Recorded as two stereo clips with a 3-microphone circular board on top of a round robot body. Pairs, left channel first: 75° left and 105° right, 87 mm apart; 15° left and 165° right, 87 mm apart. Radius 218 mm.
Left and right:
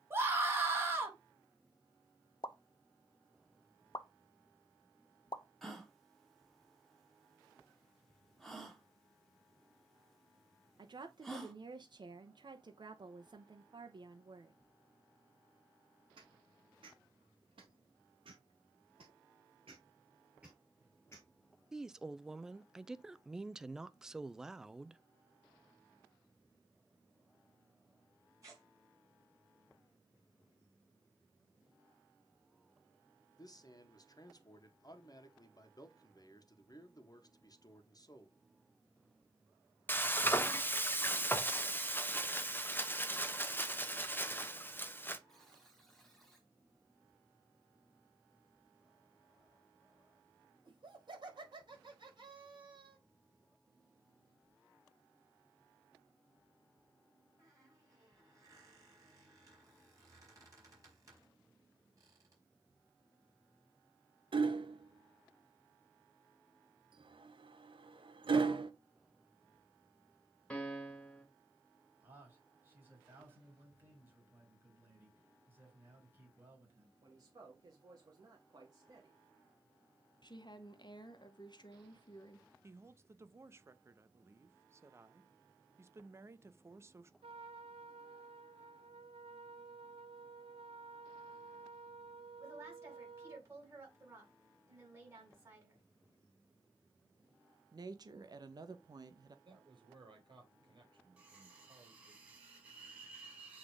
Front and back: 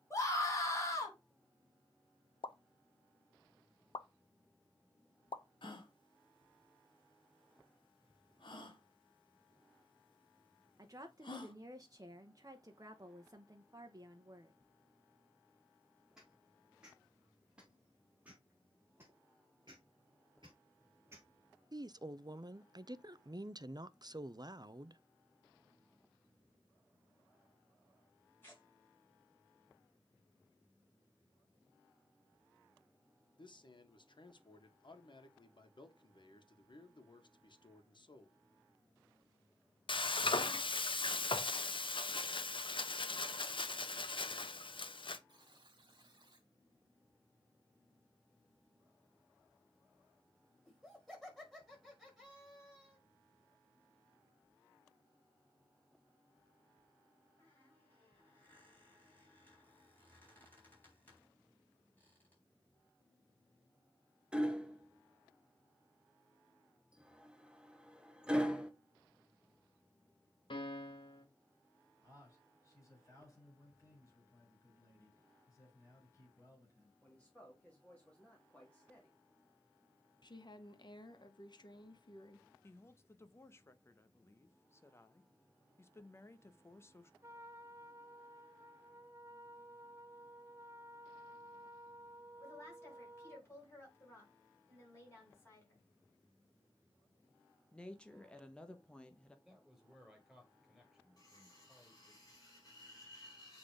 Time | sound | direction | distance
0.1 | a scream | 40° right | 3 m
2.4 | a pop | 35° left | 1.0 m
5.6 | a gasp | 15° right | 2.5 m
10.8 | a woman speaking | 120° right | 1.1 m
16.2 | footsteps | 80° right | 2.5 m
21.7 | a woman speaking | 170° left | 0.8 m
28.4 | tearing paper | 55° right | 4 m
33.4 | a man speaking | 35° left | 1.8 m
39.9 | frying | 10° left | 1.2 m
45.3 | a buzzer | 160° left | 0.7 m
50.6 | laughter | 75° right | 4.5 m
57.4 | a squeak | 55° right | 4.5 m
64.3 | hammering | 85° right | 1.1 m
70.5 | a piano | straight ahead | 2.5 m
72.0 | a man speaking | 40° right | 6.5 m
77.0 | a man speaking | 60° right | 2 m
80.2 | a woman speaking | 45° left | 1.7 m
82.6 | a woman speaking | 45° right | 1.0 m
87.2 | a trumpet | 105° right | 0.6 m
92.4 | a woman speaking | 50° right | 6 m
97.7 | a woman speaking | 65° right | 0.9 m
99.5 | a man speaking | 80° right | 5 m
101.2 | cutlery clinking | 35° right | 4.5 m